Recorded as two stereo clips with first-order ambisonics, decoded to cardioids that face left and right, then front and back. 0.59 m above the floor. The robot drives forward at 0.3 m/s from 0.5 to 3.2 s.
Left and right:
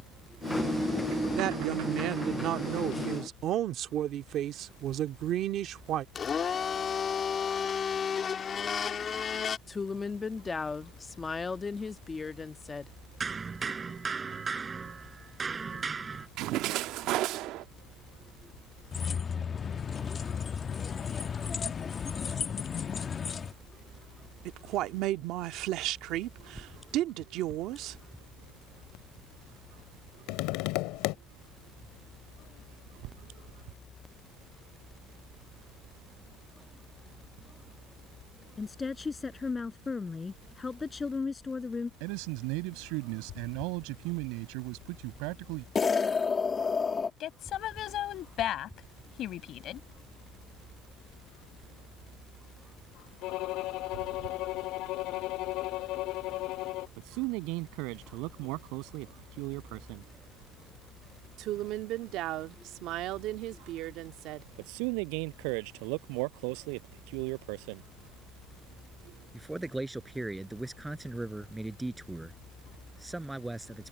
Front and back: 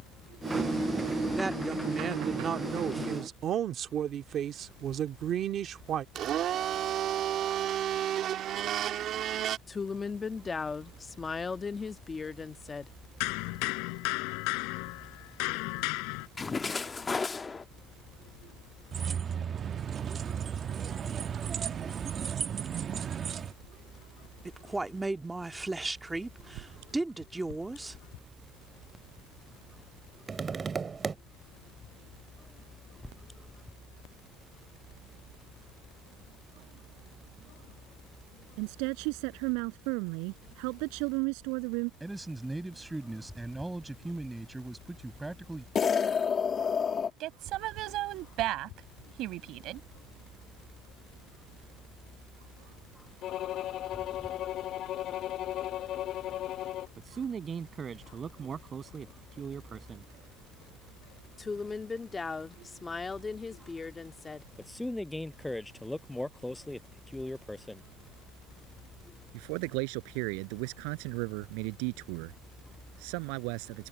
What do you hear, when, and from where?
1.4 s a woman speaking: 105° right; by 6.0 s 130° right
6.2 s a blender: 145° left
9.7 s a woman speaking: 45° left
13.2 s hammering: 15° right
16.4 s a splash: 70° right
18.9 s keys jangling: 140° left
24.4 s a woman speaking: 100° right
30.3 s tapping: 110° left
38.6 s a woman speaking: 165° left
42.0 s a man speaking: 95° right
45.8 s an explosion: 40° left
47.2 s a woman speaking: 140° left
53.2 s a violin: 50° left
57.0 s a man speaking: 115° right
61.4 s a woman speaking: 75° right
64.6 s a man speaking: 85° right
69.3 s a man speaking: 175° right